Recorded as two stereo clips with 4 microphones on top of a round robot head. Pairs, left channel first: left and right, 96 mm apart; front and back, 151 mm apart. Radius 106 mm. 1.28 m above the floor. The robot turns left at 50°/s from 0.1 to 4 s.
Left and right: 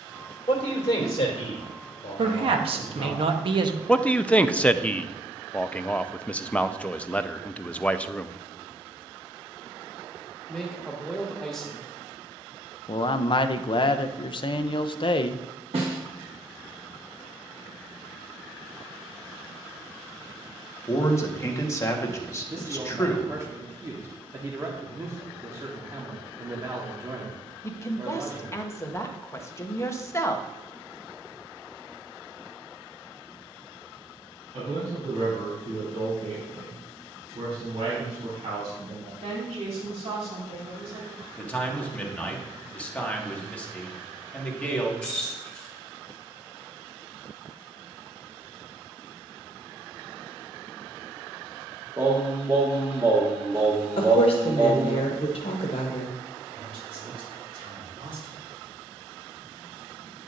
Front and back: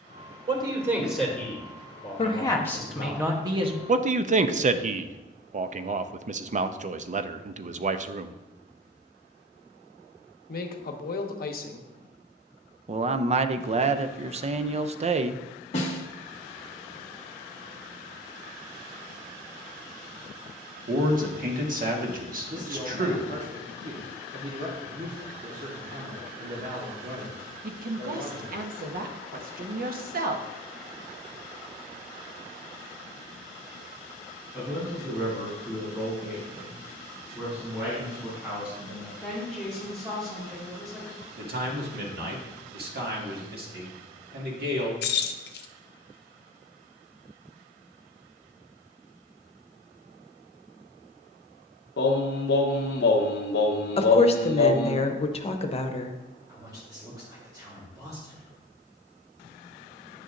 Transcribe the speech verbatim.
"What do you think?" said he, walking off with Perhaps it Missus may not be as "What do you think?" said he, walking off with Missus Mountjoy's letter into his wife's room. "Make a boiled icing." Well, I'm mighty glad if you're saying you'll stay. Boards and painted savages. This is true. And he directed Lucy to a certain hammer in the now enjoying. You can best answer that question yourself. I went to the river to a boat maker, where some wagons were housed in the night. Then Jason saw something that was like... The time was midnight, the sky was misty, and the gale... Boom, boom, boom, boom, of course the men here would talk about her. How much this looks like it's from Boston.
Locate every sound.
0.5 s a man speaking: 125° left, 2.5 m; by 3.2 s 10° right, 2.5 m
2.2 s a man speaking: 55° right, 0.8 m; by 3.8 s 135° right, 0.8 m
3.9 s a man speaking: 170° left, 0.5 m; by 8.4 s 165° left, 0.5 m
10.5 s a man speaking: 5° left, 0.9 m
12.9 s a man speaking: 130° left, 0.5 m
15.7 s a snare drum: 55° right, 1.2 m
20.9 s a man speaking: 150° left, 1.4 m
22.5 s a man speaking: 145° right, 1.3 m
27.6 s a woman speaking: 150° left, 1.1 m
34.5 s a man speaking: 100° right, 3.5 m
39.2 s a woman speaking: 90° right, 3 m
41.4 s a man speaking: 165° left, 1.8 m
45.0 s keys jangling: 5° left, 0.5 m
52.0 s singing: 15° right, 0.8 m
54.0 s a woman speaking: 50° left, 0.8 m
56.5 s a man speaking: 110° right, 3.5 m